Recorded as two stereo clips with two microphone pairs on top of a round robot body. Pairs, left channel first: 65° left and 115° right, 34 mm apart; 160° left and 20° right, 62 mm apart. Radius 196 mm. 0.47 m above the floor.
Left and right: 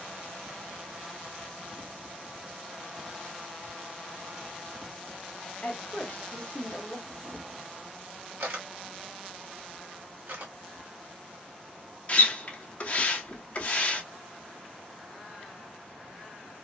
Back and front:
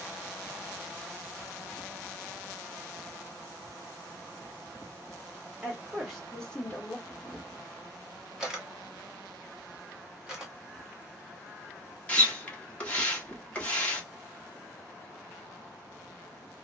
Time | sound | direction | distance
5.6 | a woman speaking | 70° left | 1.7 m
7.1 | a camera shutter | 100° right | 1.2 m
12.1 | a splash | 105° left | 1.4 m